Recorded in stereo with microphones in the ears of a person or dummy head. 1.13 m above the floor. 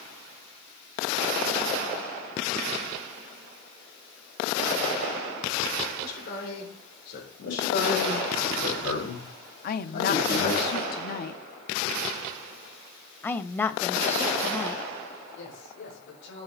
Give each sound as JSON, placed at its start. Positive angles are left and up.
{"t": 6.0, "sound": "a man speaking", "side_deg": 60, "distance_m": 4.5}
{"t": 7.4, "sound": "a man speaking", "side_deg": 75, "distance_m": 4.5}
{"t": 9.6, "sound": "a woman speaking", "side_deg": 45, "distance_m": 1.2}
{"t": 13.2, "sound": "a woman speaking", "side_deg": 10, "distance_m": 1.0}
{"t": 15.3, "sound": "a man speaking", "side_deg": 70, "distance_m": 9.0}